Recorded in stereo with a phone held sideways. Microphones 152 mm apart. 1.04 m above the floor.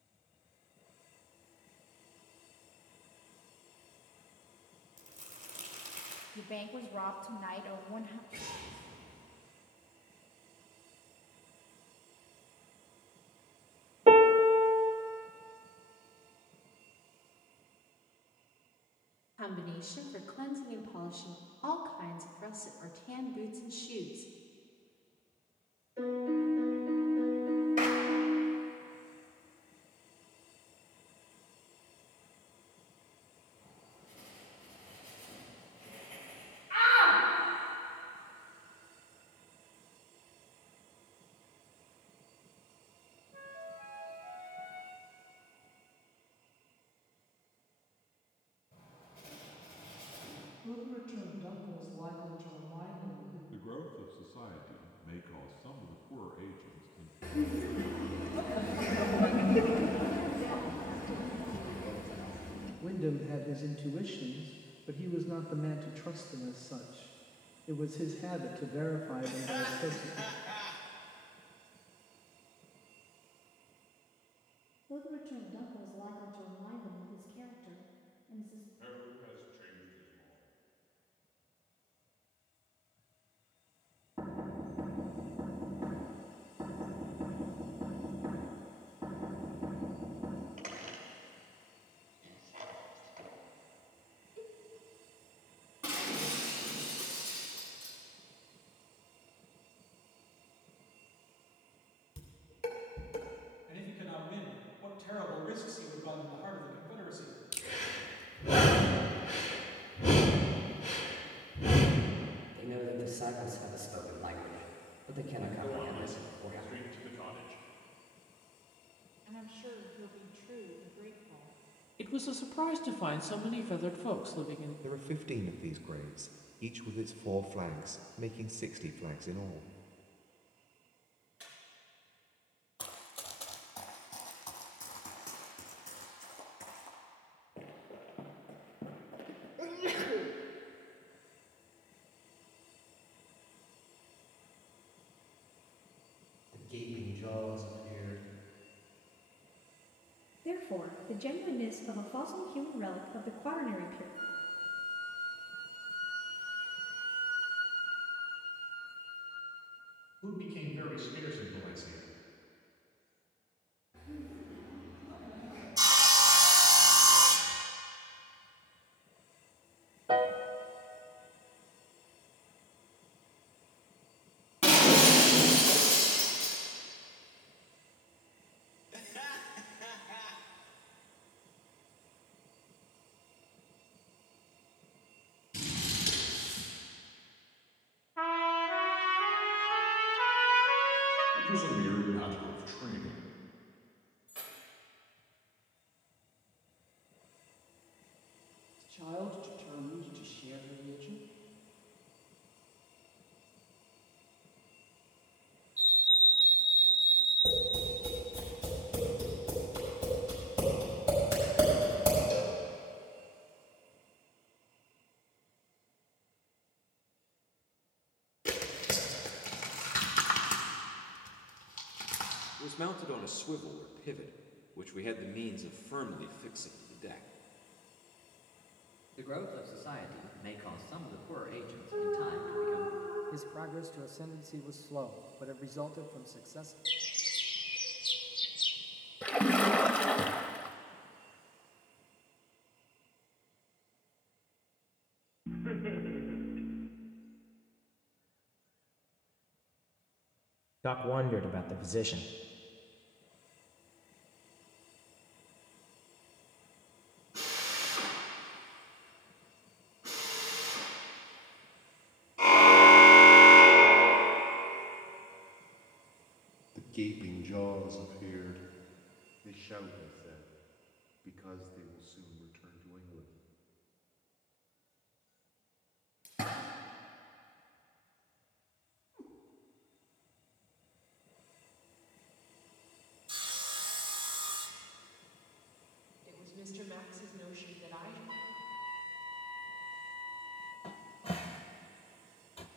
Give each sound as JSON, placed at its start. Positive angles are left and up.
{"t": 5.0, "sound": "crumpling", "side_deg": -55, "distance_m": 1.9}
{"t": 6.3, "sound": "a woman speaking", "side_deg": 60, "distance_m": 0.9}
{"t": 8.3, "sound": "an explosion", "side_deg": -70, "distance_m": 1.1}
{"t": 14.1, "sound": "a piano", "side_deg": -45, "distance_m": 0.7}
{"t": 19.4, "sound": "a woman speaking", "side_deg": 75, "distance_m": 1.8}
{"t": 26.0, "sound": "a piano", "side_deg": -20, "distance_m": 3.5}
{"t": 27.8, "sound": "a clap", "side_deg": -55, "distance_m": 3.0}
{"t": 33.5, "sound": "writing", "side_deg": 55, "distance_m": 5.5}
{"t": 36.7, "sound": "a shout", "side_deg": 75, "distance_m": 5.0}
{"t": 43.3, "sound": "a flute", "side_deg": -65, "distance_m": 1.9}
{"t": 48.7, "sound": "writing", "side_deg": 80, "distance_m": 6.0}
{"t": 50.6, "sound": "a woman speaking", "side_deg": 10, "distance_m": 5.5}
{"t": 53.5, "sound": "a man speaking", "side_deg": 60, "distance_m": 1.4}
{"t": 57.2, "sound": "laughter", "side_deg": 65, "distance_m": 1.5}
{"t": 62.8, "sound": "a man speaking", "side_deg": 5, "distance_m": 1.1}
{"t": 69.2, "sound": "laughter", "side_deg": 5, "distance_m": 2.5}
{"t": 74.9, "sound": "a woman speaking", "side_deg": 50, "distance_m": 2.0}
{"t": 78.8, "sound": "a man speaking", "side_deg": 45, "distance_m": 5.0}
{"t": 84.2, "sound": "knocking", "side_deg": -20, "distance_m": 5.5}
{"t": 90.6, "sound": "a squeak", "side_deg": -60, "distance_m": 2.0}
{"t": 94.4, "sound": "a cowbell", "side_deg": 65, "distance_m": 1.5}
{"t": 95.8, "sound": "breaking glass", "side_deg": -15, "distance_m": 6.0}
{"t": 102.2, "sound": "dishes clattering", "side_deg": 85, "distance_m": 2.5}
{"t": 103.7, "sound": "a man speaking", "side_deg": 70, "distance_m": 5.0}
{"t": 107.5, "sound": "breathing", "side_deg": 50, "distance_m": 0.9}
{"t": 112.5, "sound": "a man speaking", "side_deg": -65, "distance_m": 3.0}
{"t": 115.6, "sound": "a man speaking", "side_deg": 35, "distance_m": 5.0}
{"t": 119.2, "sound": "a woman speaking", "side_deg": -80, "distance_m": 3.5}
{"t": 122.0, "sound": "a woman speaking", "side_deg": 45, "distance_m": 0.9}
{"t": 124.8, "sound": "a man speaking", "side_deg": -55, "distance_m": 0.8}
{"t": 131.4, "sound": "a squeak", "side_deg": -10, "distance_m": 6.0}
{"t": 132.8, "sound": "running footsteps", "side_deg": 30, "distance_m": 1.2}
{"t": 139.6, "sound": "a sneeze", "side_deg": -60, "distance_m": 1.0}
{"t": 146.5, "sound": "a man speaking", "side_deg": 60, "distance_m": 4.5}
{"t": 150.4, "sound": "a woman speaking", "side_deg": 55, "distance_m": 1.9}
{"t": 154.1, "sound": "a flute", "side_deg": 85, "distance_m": 6.5}
{"t": 160.2, "sound": "a man speaking", "side_deg": 75, "distance_m": 5.5}
{"t": 163.9, "sound": "laughter", "side_deg": 20, "distance_m": 5.5}
{"t": 165.8, "sound": "sawing", "side_deg": -25, "distance_m": 0.8}
{"t": 170.1, "sound": "a piano", "side_deg": -35, "distance_m": 0.8}
{"t": 174.6, "sound": "breaking glass", "side_deg": 45, "distance_m": 6.5}
{"t": 178.9, "sound": "laughter", "side_deg": 60, "distance_m": 1.5}
{"t": 185.5, "sound": "scissors", "side_deg": 75, "distance_m": 5.5}
{"t": 188.2, "sound": "a trumpet", "side_deg": 15, "distance_m": 3.0}
{"t": 191.3, "sound": "a man speaking", "side_deg": 20, "distance_m": 4.5}
{"t": 194.3, "sound": "keys jangling", "side_deg": -5, "distance_m": 3.5}
{"t": 198.8, "sound": "a woman speaking", "side_deg": -35, "distance_m": 1.9}
{"t": 205.8, "sound": "a fire alarm", "side_deg": -10, "distance_m": 2.0}
{"t": 207.4, "sound": "tapping", "side_deg": -20, "distance_m": 6.5}
{"t": 212.3, "sound": "a cowbell", "side_deg": 70, "distance_m": 1.8}
{"t": 218.4, "sound": "tearing paper", "side_deg": 60, "distance_m": 1.5}
{"t": 222.6, "sound": "a man speaking", "side_deg": 65, "distance_m": 0.9}
{"t": 229.2, "sound": "a man speaking", "side_deg": 70, "distance_m": 1.7}
{"t": 231.9, "sound": "an alarm", "side_deg": -60, "distance_m": 3.0}
{"t": 233.3, "sound": "a man speaking", "side_deg": -20, "distance_m": 0.8}
{"t": 236.8, "sound": "a bird", "side_deg": 30, "distance_m": 0.6}
{"t": 239.2, "sound": "a splash", "side_deg": 10, "distance_m": 0.5}
{"t": 245.5, "sound": "laughter", "side_deg": -10, "distance_m": 0.9}
{"t": 250.8, "sound": "a man speaking", "side_deg": 20, "distance_m": 0.5}
{"t": 257.3, "sound": "a drill", "side_deg": -20, "distance_m": 6.0}
{"t": 262.4, "sound": "a car horn", "side_deg": 60, "distance_m": 4.5}
{"t": 266.8, "sound": "a man speaking", "side_deg": 55, "distance_m": 1.6}
{"t": 269.4, "sound": "a man speaking", "side_deg": -10, "distance_m": 1.6}
{"t": 276.2, "sound": "a splash", "side_deg": 70, "distance_m": 3.5}
{"t": 279.1, "sound": "a cat meowing", "side_deg": 50, "distance_m": 3.5}
{"t": 283.3, "sound": "sawing", "side_deg": -35, "distance_m": 0.7}
{"t": 286.2, "sound": "a woman speaking", "side_deg": -20, "distance_m": 4.0}
{"t": 288.3, "sound": "a trumpet", "side_deg": -35, "distance_m": 0.7}
{"t": 290.8, "sound": "a cupboard door", "side_deg": 40, "distance_m": 0.7}